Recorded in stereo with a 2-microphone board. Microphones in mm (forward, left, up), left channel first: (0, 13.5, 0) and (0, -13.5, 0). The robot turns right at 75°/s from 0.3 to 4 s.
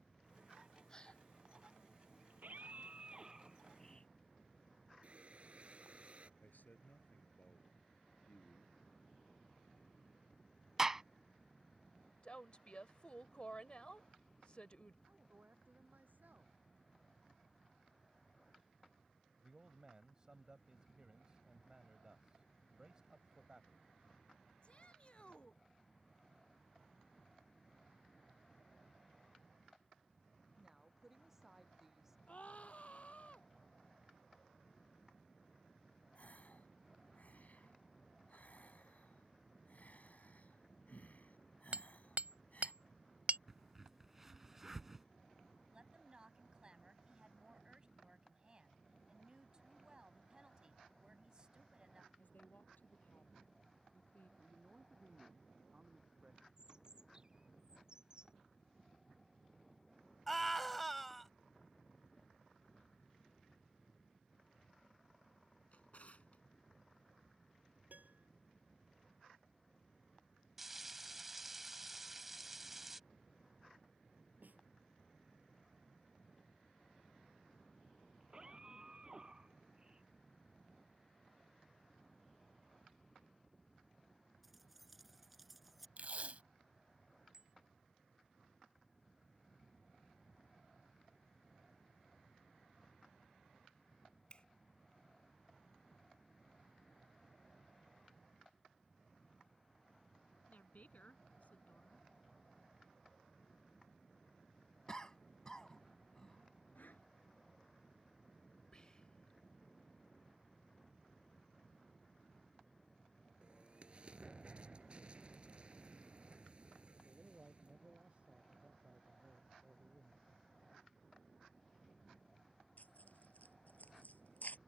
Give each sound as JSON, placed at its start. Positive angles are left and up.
{"t": 0.9, "sound": "a gasp", "side_deg": 20}
{"t": 2.3, "sound": "a scream", "azimuth_deg": -100}
{"t": 5.0, "sound": "breathing", "side_deg": -45}
{"t": 6.4, "sound": "a man speaking", "side_deg": 75}
{"t": 10.8, "sound": "a gunshot", "side_deg": -15}
{"t": 12.2, "sound": "a woman speaking", "side_deg": 40}
{"t": 15.1, "sound": "a woman speaking", "side_deg": -80}
{"t": 19.4, "sound": "a man speaking", "side_deg": -30}
{"t": 24.6, "sound": "a shout", "side_deg": 35}
{"t": 30.6, "sound": "a woman speaking", "side_deg": -15}
{"t": 32.3, "sound": "a scream", "side_deg": 50}
{"t": 36.1, "sound": "a gasp", "side_deg": 70}
{"t": 41.7, "sound": "hammering", "side_deg": -60}
{"t": 43.5, "sound": "a crack", "side_deg": -10}
{"t": 45.7, "sound": "a woman speaking", "side_deg": -30}
{"t": 52.2, "sound": "a woman speaking", "side_deg": 80}
{"t": 54.4, "sound": "a man speaking", "side_deg": -30}
{"t": 56.6, "sound": "a bird", "side_deg": -25}
{"t": 60.3, "sound": "a scream", "side_deg": 5}
{"t": 65.7, "sound": "a drawer", "side_deg": 50}
{"t": 67.9, "sound": "a piano", "side_deg": -75}
{"t": 70.6, "sound": "frying", "side_deg": -10}
{"t": 74.4, "sound": "a snare drum", "side_deg": -85}
{"t": 78.2, "sound": "a scream", "side_deg": -30}
{"t": 84.4, "sound": "keys jangling", "side_deg": -5}
{"t": 86.0, "sound": "tape being pulled", "side_deg": -55}
{"t": 87.3, "sound": "a bicycle bell", "side_deg": -25}
{"t": 94.3, "sound": "a finger snap", "side_deg": 40}
{"t": 100.5, "sound": "a woman speaking", "side_deg": 60}
{"t": 104.9, "sound": "a cough", "side_deg": 20}
{"t": 106.8, "sound": "a whoosh", "side_deg": 80}
{"t": 108.7, "sound": "whispering", "side_deg": 30}
{"t": 113.4, "sound": "an explosion", "side_deg": -40}
{"t": 117.0, "sound": "a man speaking", "side_deg": -40}
{"t": 122.8, "sound": "tearing paper", "side_deg": 65}